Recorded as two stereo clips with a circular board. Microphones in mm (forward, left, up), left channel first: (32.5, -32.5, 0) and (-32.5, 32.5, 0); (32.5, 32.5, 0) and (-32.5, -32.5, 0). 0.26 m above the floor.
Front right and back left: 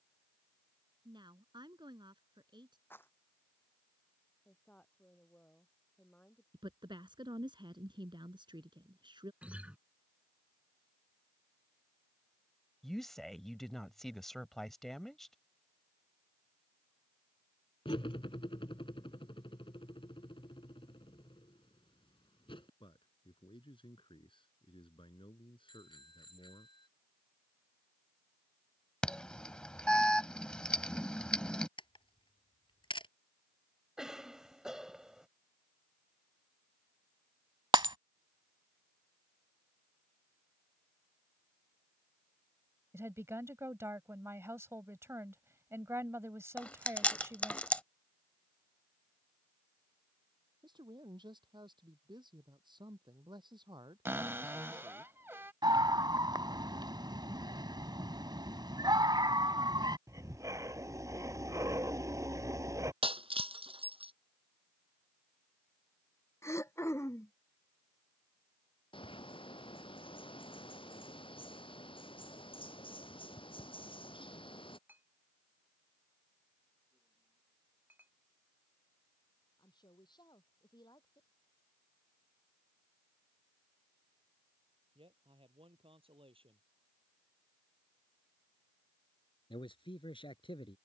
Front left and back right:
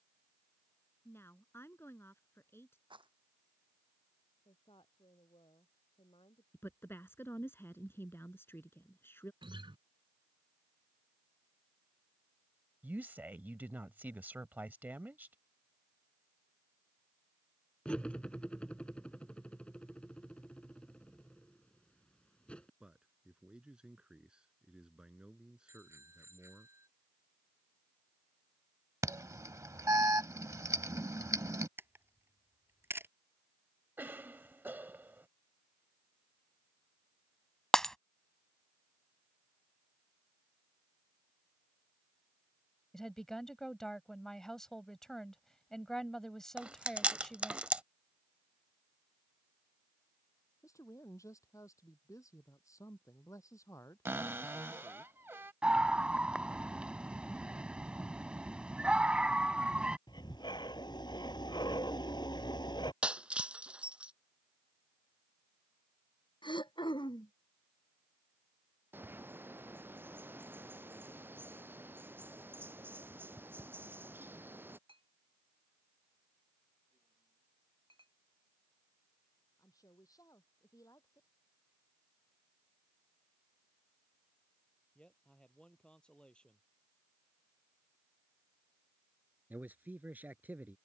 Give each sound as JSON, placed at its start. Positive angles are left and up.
{"t": 1.1, "sound": "a woman speaking", "azimuth_deg": 105}
{"t": 2.9, "sound": "a rattle", "azimuth_deg": -110}
{"t": 4.5, "sound": "a woman speaking", "azimuth_deg": 30}
{"t": 6.5, "sound": "a woman speaking", "azimuth_deg": 105}
{"t": 9.4, "sound": "a guitar", "azimuth_deg": -150}
{"t": 12.8, "sound": "a woman speaking", "azimuth_deg": -125}
{"t": 17.9, "sound": "cutlery clinking", "azimuth_deg": -35}
{"t": 22.8, "sound": "a man speaking", "azimuth_deg": -55}
{"t": 25.7, "sound": "a bicycle bell", "azimuth_deg": -75}
{"t": 29.0, "sound": "an alarm", "azimuth_deg": -120}
{"t": 31.8, "sound": "a camera shutter", "azimuth_deg": -70}
{"t": 34.0, "sound": "a cough", "azimuth_deg": -150}
{"t": 37.7, "sound": "breaking glass", "azimuth_deg": 125}
{"t": 42.9, "sound": "a woman speaking", "azimuth_deg": 120}
{"t": 46.6, "sound": "chewing", "azimuth_deg": -85}
{"t": 50.6, "sound": "a man speaking", "azimuth_deg": 100}
{"t": 54.0, "sound": "a cupboard door", "azimuth_deg": 180}
{"t": 55.6, "sound": "a scream", "azimuth_deg": 150}
{"t": 60.1, "sound": "breathing", "azimuth_deg": 80}
{"t": 63.0, "sound": "breaking glass", "azimuth_deg": 145}
{"t": 66.4, "sound": "throat clearing", "azimuth_deg": 15}
{"t": 68.9, "sound": "a bird", "azimuth_deg": -70}
{"t": 74.9, "sound": "a clink", "azimuth_deg": -155}
{"t": 79.6, "sound": "a woman speaking", "azimuth_deg": -5}
{"t": 85.0, "sound": "a man speaking", "azimuth_deg": 125}
{"t": 89.5, "sound": "a man speaking", "azimuth_deg": -65}